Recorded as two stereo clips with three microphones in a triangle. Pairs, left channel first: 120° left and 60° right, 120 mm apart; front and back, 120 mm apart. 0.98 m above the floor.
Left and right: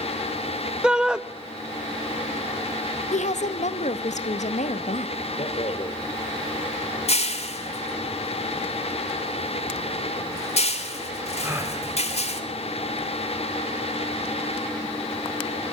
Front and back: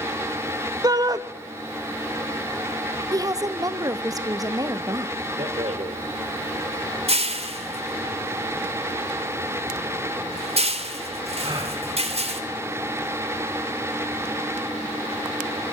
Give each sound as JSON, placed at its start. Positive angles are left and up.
{"t": 0.8, "sound": "a shout", "azimuth_deg": -140, "distance_m": 0.7}
{"t": 3.1, "sound": "a woman speaking", "azimuth_deg": 120, "distance_m": 1.1}
{"t": 5.4, "sound": "a rattle", "azimuth_deg": 150, "distance_m": 1.6}
{"t": 11.4, "sound": "a gasp", "azimuth_deg": -130, "distance_m": 3.5}